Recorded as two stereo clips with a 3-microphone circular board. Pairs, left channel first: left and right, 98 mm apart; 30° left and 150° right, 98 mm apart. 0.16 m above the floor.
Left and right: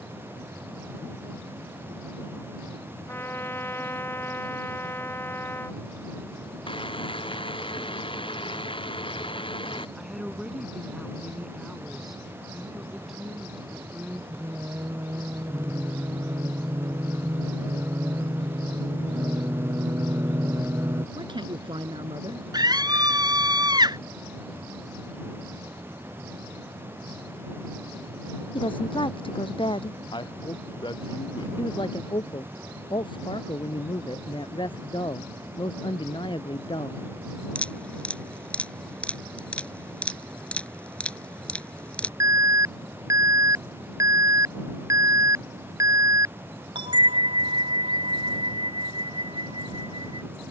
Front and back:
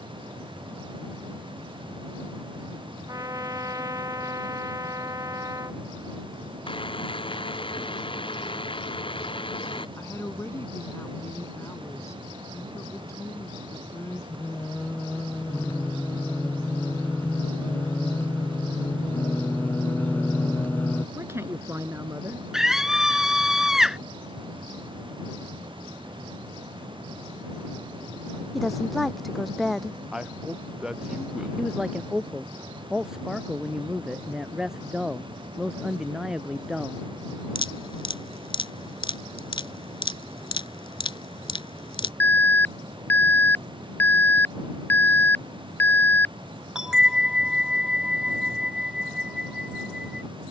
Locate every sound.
3.1 s a trumpet: 155° left
6.7 s a buzzer: 60° left
10.0 s a woman speaking: 5° right
14.3 s singing: 35° right
21.1 s a man speaking: 95° right
22.5 s a scream: 65° right
28.5 s a woman speaking: 120° left
30.1 s a woman speaking: 125° left
31.6 s a man speaking: 125° left
37.5 s dripping: 15° left
42.2 s an alarm: 35° right
46.8 s a bell: 65° right